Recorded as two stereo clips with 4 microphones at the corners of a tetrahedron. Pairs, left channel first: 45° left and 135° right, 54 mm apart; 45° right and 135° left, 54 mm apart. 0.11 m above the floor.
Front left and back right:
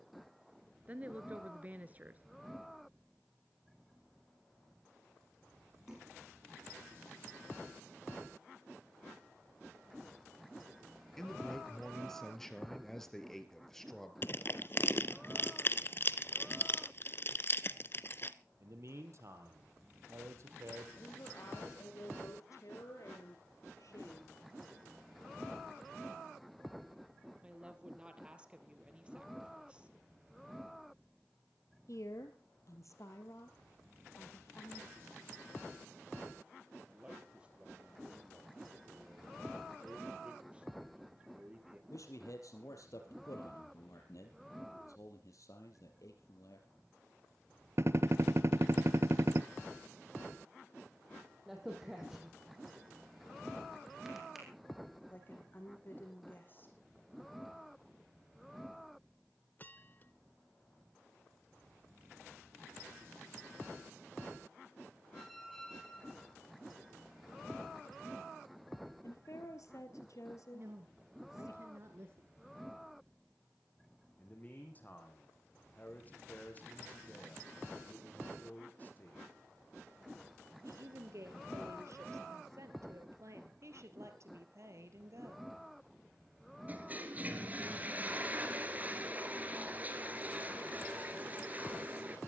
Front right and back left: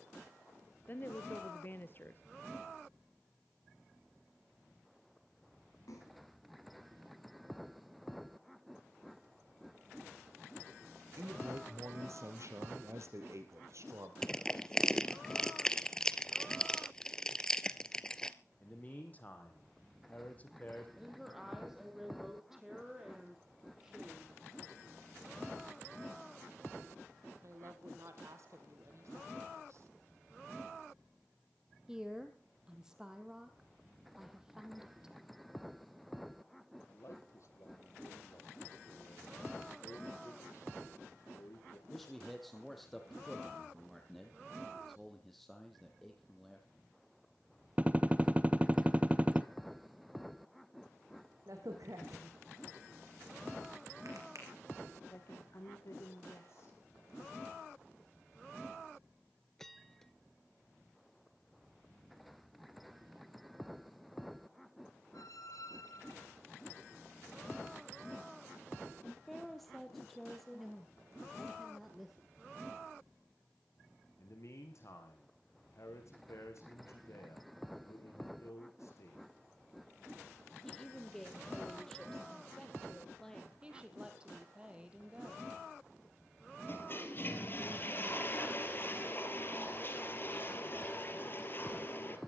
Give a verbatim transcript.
Then they looked over the banisters. In the bright morning sunshine, as they ate the strawberries. In the meantime, Terra prepared. In her eyes there were both terror and shame. My love would not ask of you anything else. Here, on Spy Rock, I have found it. I like this drawing very much. It's very interesting. Very different. Wish we had some more stuff to put on, remarked Ned, who was holding his sides that ached from laughter. Knuckle cracking. Like an unbidden guest. And Pharaoh said to Joseph, "No, I cannot listen." In the meantime, Herod prepared him in Judea, who were in an ill state. He even gave her ladyship's consent to their plan. He should like to be paid and go.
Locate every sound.
0.9 s a woman speaking: 85° right, 1.6 m
5.9 s a splash: 55° right, 9 m
11.2 s a man speaking: 130° left, 3 m
14.2 s crushing: 30° left, 0.9 m
18.6 s a man speaking: 105° right, 4.5 m
21.0 s a woman speaking: 55° left, 3 m
27.4 s a woman speaking: 155° left, 3 m
31.9 s a woman speaking: 60° left, 3 m
36.9 s a man speaking: 65° right, 4 m
41.9 s a man speaking: 45° left, 3 m
47.8 s a gunshot: 165° right, 0.7 m
51.5 s a crack: 140° left, 4.5 m
55.1 s a woman speaking: 10° right, 6.5 m
59.6 s a bell: 35° left, 1.0 m
65.1 s a squeak: 40° right, 3.5 m
69.0 s a woman speaking: 45° left, 3 m
70.5 s a woman speaking: 140° right, 1.8 m
74.2 s a man speaking: 15° right, 5.5 m
80.6 s a woman speaking: 125° right, 3 m
83.6 s a woman speaking: 155° right, 3 m
86.7 s a toilet flushing: 80° right, 3 m